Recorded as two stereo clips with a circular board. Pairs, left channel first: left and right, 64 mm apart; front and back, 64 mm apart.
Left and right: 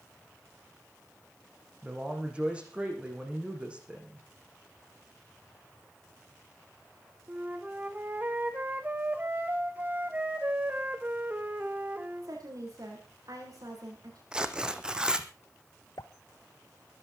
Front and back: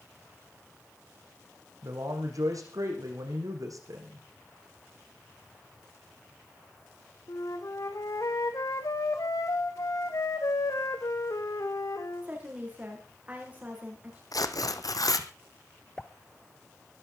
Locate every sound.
1.8 s a man speaking: 165° right, 6 m
7.3 s a flute: 30° right, 1.7 m
12.2 s a woman speaking: 115° right, 8.5 m
14.3 s tearing paper: 15° right, 1.4 m
16.0 s a pop: 75° left, 1.2 m